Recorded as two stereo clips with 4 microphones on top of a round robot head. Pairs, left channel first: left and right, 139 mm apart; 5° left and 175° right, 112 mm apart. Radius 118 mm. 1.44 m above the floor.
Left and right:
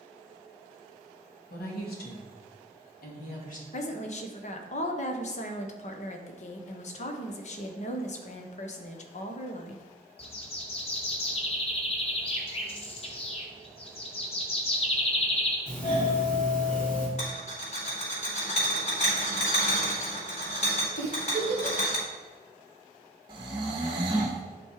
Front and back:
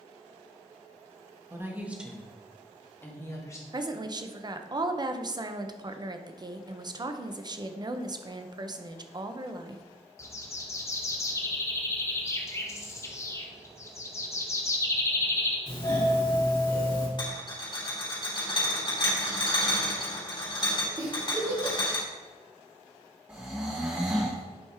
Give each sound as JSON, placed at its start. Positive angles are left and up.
{"t": 1.5, "sound": "a woman speaking", "azimuth_deg": 115, "distance_m": 2.0}
{"t": 3.7, "sound": "a woman speaking", "azimuth_deg": 130, "distance_m": 1.0}
{"t": 10.2, "sound": "a bird", "azimuth_deg": 60, "distance_m": 0.8}
{"t": 15.7, "sound": "a doorbell", "azimuth_deg": 55, "distance_m": 4.0}
{"t": 17.2, "sound": "a rattle", "azimuth_deg": 50, "distance_m": 3.5}
{"t": 21.0, "sound": "a giggle", "azimuth_deg": 130, "distance_m": 3.0}
{"t": 23.3, "sound": "snoring", "azimuth_deg": -100, "distance_m": 0.7}